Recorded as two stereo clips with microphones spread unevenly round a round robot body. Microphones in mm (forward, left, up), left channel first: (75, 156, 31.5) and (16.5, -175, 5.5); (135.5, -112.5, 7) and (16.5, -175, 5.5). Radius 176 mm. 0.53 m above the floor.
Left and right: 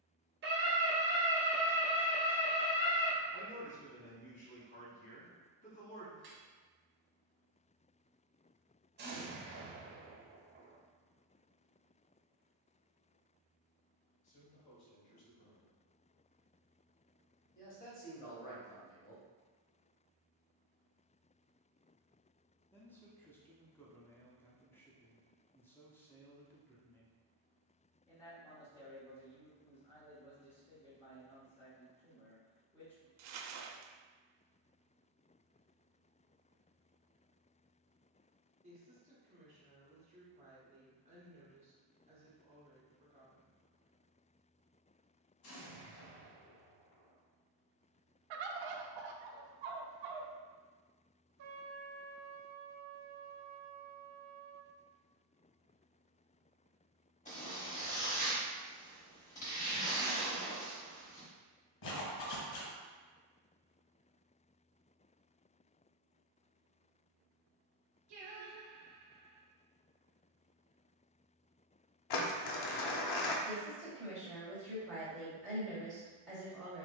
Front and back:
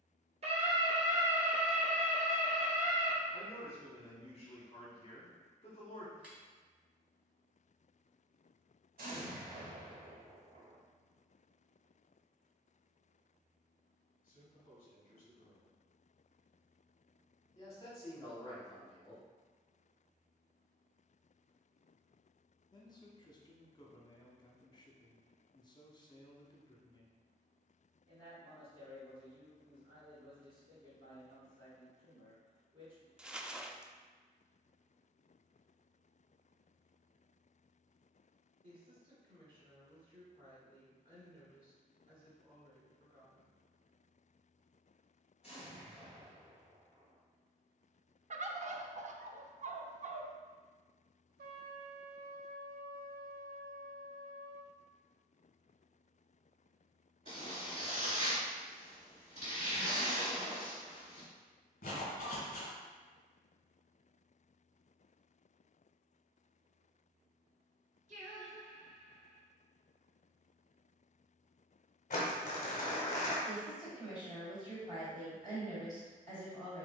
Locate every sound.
0.4 s a scream: 145° right, 1.1 m; by 3.1 s 40° left, 1.2 m
3.3 s a man speaking: 45° left, 1.5 m
6.2 s dripping: 75° right, 1.0 m
9.0 s an explosion: 160° right, 0.7 m
14.2 s a man speaking: 70° left, 1.8 m
17.6 s a man speaking: 40° left, 1.3 m
22.7 s a man speaking: 5° right, 0.8 m
28.1 s a man speaking: 165° left, 0.9 m
33.2 s crumpling: 70° right, 0.5 m
38.6 s a woman speaking: 155° right, 1.5 m
45.4 s an explosion: 125° left, 0.9 m
48.3 s a bird: 110° right, 0.5 m
51.4 s a trumpet: 150° right, 0.5 m
57.2 s a zipper: 150° left, 0.9 m
61.8 s a zipper: 50° left, 1.2 m
68.1 s singing: 130° right, 1.5 m
72.1 s crumpling: 65° left, 0.7 m
73.5 s a woman speaking: 175° left, 1.4 m